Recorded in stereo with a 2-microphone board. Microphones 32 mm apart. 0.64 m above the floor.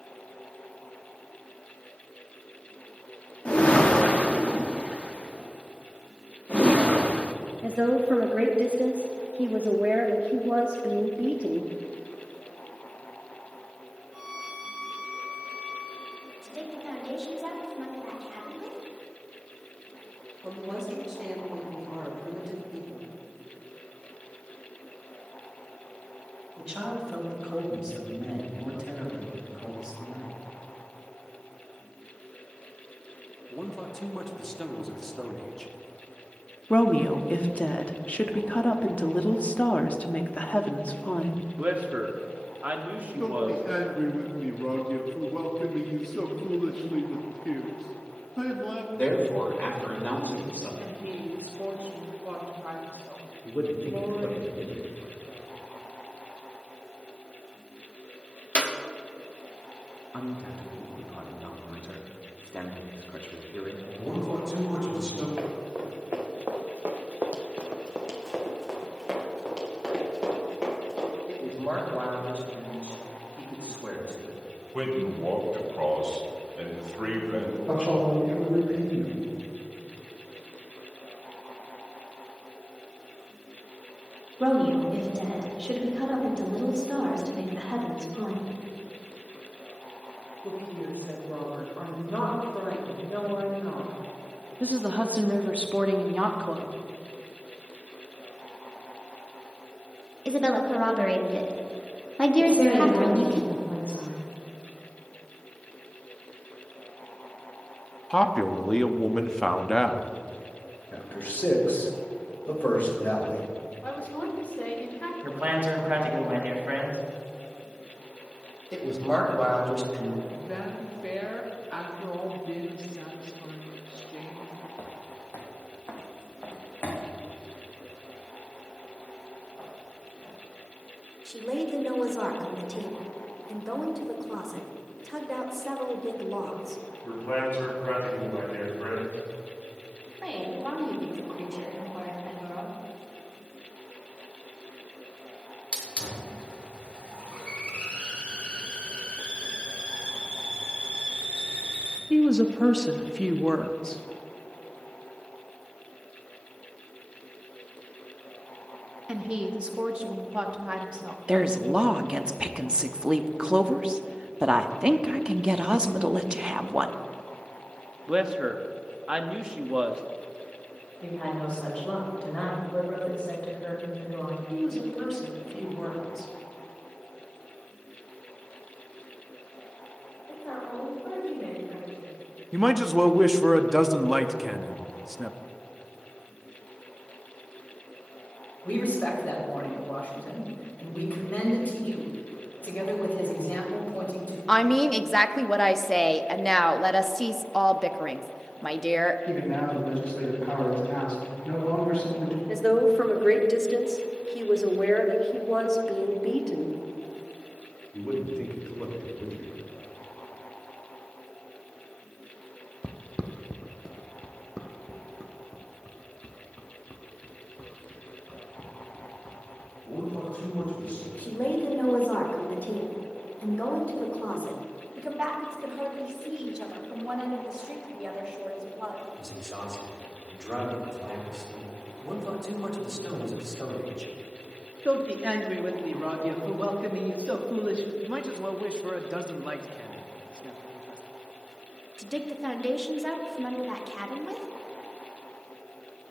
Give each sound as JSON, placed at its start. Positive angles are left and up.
{"t": 3.5, "sound": "a whoosh", "side_deg": 40, "distance_m": 0.6}
{"t": 7.6, "sound": "a woman speaking", "side_deg": -40, "distance_m": 0.9}
{"t": 14.1, "sound": "a violin", "side_deg": -10, "distance_m": 3.5}
{"t": 16.4, "sound": "a woman speaking", "side_deg": 0, "distance_m": 4.0}
{"t": 20.4, "sound": "a woman speaking", "side_deg": -20, "distance_m": 2.0}
{"t": 26.6, "sound": "a man speaking", "side_deg": -25, "distance_m": 4.0}
{"t": 33.5, "sound": "a man speaking", "side_deg": 20, "distance_m": 1.2}
{"t": 36.7, "sound": "a woman speaking", "side_deg": 50, "distance_m": 0.8}
{"t": 41.6, "sound": "a man speaking", "side_deg": -50, "distance_m": 1.1}
{"t": 43.2, "sound": "a man speaking", "side_deg": 15, "distance_m": 1.0}
{"t": 48.9, "sound": "a woman speaking", "side_deg": 55, "distance_m": 2.5}
{"t": 50.8, "sound": "a woman speaking", "side_deg": -55, "distance_m": 2.0}
{"t": 53.4, "sound": "a man speaking", "side_deg": 70, "distance_m": 1.7}
{"t": 58.5, "sound": "a clap", "side_deg": 40, "distance_m": 1.0}
{"t": 60.1, "sound": "a man speaking", "side_deg": 40, "distance_m": 1.1}
{"t": 64.0, "sound": "a man speaking", "side_deg": 0, "distance_m": 3.5}
{"t": 65.4, "sound": "running footsteps", "side_deg": -50, "distance_m": 3.5}
{"t": 71.3, "sound": "a woman speaking", "side_deg": -25, "distance_m": 2.5}
{"t": 74.7, "sound": "a man speaking", "side_deg": -25, "distance_m": 2.5}
{"t": 77.7, "sound": "a man speaking", "side_deg": -20, "distance_m": 3.0}
{"t": 84.4, "sound": "a woman speaking", "side_deg": -30, "distance_m": 2.5}
{"t": 90.4, "sound": "a woman speaking", "side_deg": 60, "distance_m": 2.5}
{"t": 94.6, "sound": "a woman speaking", "side_deg": -35, "distance_m": 0.8}
{"t": 100.2, "sound": "a woman speaking", "side_deg": 30, "distance_m": 1.2}
{"t": 102.4, "sound": "a woman speaking", "side_deg": 60, "distance_m": 2.0}
{"t": 108.1, "sound": "a man speaking", "side_deg": 20, "distance_m": 0.6}
{"t": 110.9, "sound": "a man speaking", "side_deg": 65, "distance_m": 3.0}
{"t": 113.8, "sound": "a woman speaking", "side_deg": 55, "distance_m": 2.5}
{"t": 115.2, "sound": "a man speaking", "side_deg": -55, "distance_m": 2.5}
{"t": 118.7, "sound": "a woman speaking", "side_deg": 5, "distance_m": 2.5}
{"t": 120.3, "sound": "a woman speaking", "side_deg": 35, "distance_m": 0.9}
{"t": 124.8, "sound": "footsteps", "side_deg": 65, "distance_m": 1.5}
{"t": 131.2, "sound": "a woman speaking", "side_deg": 0, "distance_m": 1.9}
{"t": 137.0, "sound": "a man speaking", "side_deg": 80, "distance_m": 4.0}
{"t": 140.2, "sound": "a woman speaking", "side_deg": 15, "distance_m": 4.0}
{"t": 145.7, "sound": "a hiss", "side_deg": 45, "distance_m": 1.7}
{"t": 152.1, "sound": "a woman speaking", "side_deg": 25, "distance_m": 0.6}
{"t": 159.1, "sound": "a woman speaking", "side_deg": -30, "distance_m": 0.9}
{"t": 161.3, "sound": "a woman speaking", "side_deg": -25, "distance_m": 0.7}
{"t": 168.1, "sound": "a man speaking", "side_deg": -20, "distance_m": 0.7}
{"t": 171.0, "sound": "a woman speaking", "side_deg": 40, "distance_m": 3.0}
{"t": 174.5, "sound": "a woman speaking", "side_deg": 15, "distance_m": 4.0}
{"t": 180.3, "sound": "a woman speaking", "side_deg": 70, "distance_m": 3.5}
{"t": 182.5, "sound": "a man speaking", "side_deg": -5, "distance_m": 0.6}
{"t": 188.6, "sound": "a man speaking", "side_deg": 65, "distance_m": 3.0}
{"t": 194.5, "sound": "a woman speaking", "side_deg": 15, "distance_m": 0.5}
{"t": 199.3, "sound": "a man speaking", "side_deg": 35, "distance_m": 4.0}
{"t": 202.5, "sound": "a woman speaking", "side_deg": 10, "distance_m": 1.4}
{"t": 207.9, "sound": "a man speaking", "side_deg": 25, "distance_m": 3.0}
{"t": 212.8, "sound": "footsteps", "side_deg": 40, "distance_m": 0.8}
{"t": 219.8, "sound": "a man speaking", "side_deg": 50, "distance_m": 3.0}
{"t": 221.2, "sound": "a woman speaking", "side_deg": 65, "distance_m": 2.5}
{"t": 225.0, "sound": "a woman speaking", "side_deg": -20, "distance_m": 2.5}
{"t": 229.2, "sound": "a man speaking", "side_deg": -10, "distance_m": 3.5}
{"t": 232.0, "sound": "a man speaking", "side_deg": 5, "distance_m": 4.0}
{"t": 234.8, "sound": "a man speaking", "side_deg": -35, "distance_m": 1.4}
{"t": 238.0, "sound": "a man speaking", "side_deg": -30, "distance_m": 0.7}
{"t": 242.0, "sound": "a woman speaking", "side_deg": -5, "distance_m": 1.0}